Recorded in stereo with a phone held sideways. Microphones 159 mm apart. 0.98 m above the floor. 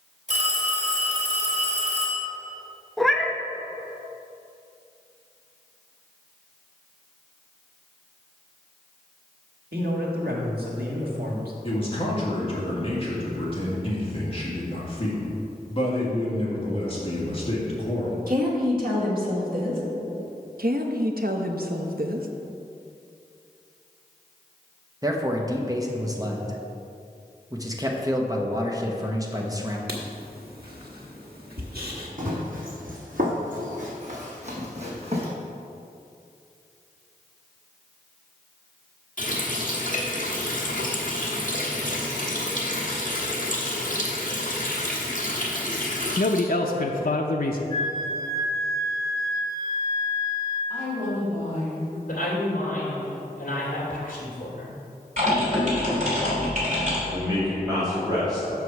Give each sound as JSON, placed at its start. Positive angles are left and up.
{"t": 0.3, "sound": "a phone ringing", "side_deg": -50, "distance_m": 2.5}
{"t": 3.0, "sound": "a cat meowing", "side_deg": 0, "distance_m": 0.6}
{"t": 9.7, "sound": "a man speaking", "side_deg": -75, "distance_m": 1.6}
{"t": 11.6, "sound": "a man speaking", "side_deg": 35, "distance_m": 1.9}
{"t": 18.3, "sound": "a woman speaking", "side_deg": -65, "distance_m": 1.8}
{"t": 20.6, "sound": "a woman speaking", "side_deg": -70, "distance_m": 0.7}
{"t": 25.0, "sound": "a man speaking", "side_deg": -25, "distance_m": 0.9}
{"t": 29.9, "sound": "writing", "side_deg": -75, "distance_m": 1.2}
{"t": 32.2, "sound": "running footsteps", "side_deg": -55, "distance_m": 1.8}
{"t": 39.2, "sound": "a running tap", "side_deg": 55, "distance_m": 1.3}
{"t": 46.2, "sound": "a man speaking", "side_deg": 65, "distance_m": 0.5}
{"t": 47.7, "sound": "a flute", "side_deg": 20, "distance_m": 2.0}
{"t": 50.7, "sound": "a woman speaking", "side_deg": 15, "distance_m": 3.0}
{"t": 52.1, "sound": "a woman speaking", "side_deg": 60, "distance_m": 2.5}
{"t": 55.2, "sound": "typing on a keyboard", "side_deg": -50, "distance_m": 3.0}
{"t": 57.1, "sound": "a man speaking", "side_deg": -25, "distance_m": 2.0}